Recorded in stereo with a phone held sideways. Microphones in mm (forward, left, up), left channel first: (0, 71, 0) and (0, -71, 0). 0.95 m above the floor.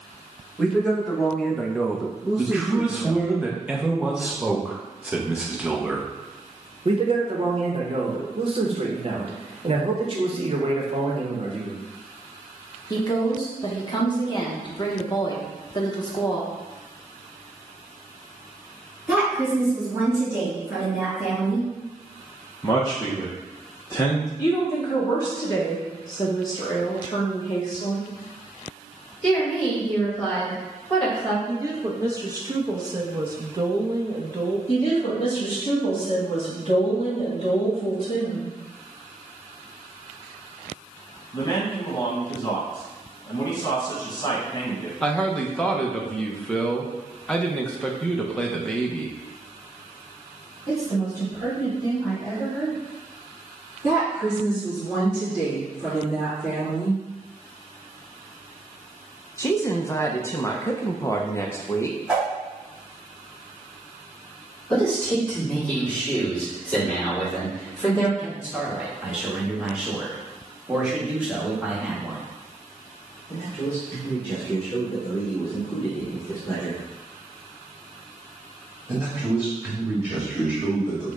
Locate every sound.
0.6 s a man speaking: 5° left (ahead or behind), 1.6 m; by 3.3 s 5° right (ahead or behind), 1.5 m
2.4 s a man speaking: 10° right (ahead or behind), 0.7 m
6.8 s a man speaking: 40° right (ahead or behind), 0.9 m
12.9 s a woman speaking: 30° left (ahead or behind), 0.9 m
19.1 s a woman speaking: 10° right (ahead or behind), 2.5 m
22.6 s a man speaking: 25° left (ahead or behind), 0.7 m
24.4 s a woman speaking: 30° left (ahead or behind), 0.9 m
29.2 s a woman speaking: 10° left (ahead or behind), 1.6 m
31.5 s a woman speaking: 25° right (ahead or behind), 0.8 m
34.7 s a woman speaking: 40° left (ahead or behind), 1.5 m
41.3 s a man speaking: 30° left (ahead or behind), 1.3 m
45.0 s a man speaking: 10° left (ahead or behind), 0.6 m
50.7 s a woman speaking: 5° left (ahead or behind), 2 m
53.8 s a woman speaking: 5° right (ahead or behind), 2.5 m
59.4 s a woman speaking: 20° left (ahead or behind), 0.5 m
62.1 s a whoosh: 10° right (ahead or behind), 1.1 m
64.7 s a man speaking: 10° left (ahead or behind), 1.9 m
68.2 s a man speaking: 10° right (ahead or behind), 1.1 m
73.3 s a man speaking: 15° left (ahead or behind), 1.1 m
78.9 s a man speaking: 10° right (ahead or behind), 1.5 m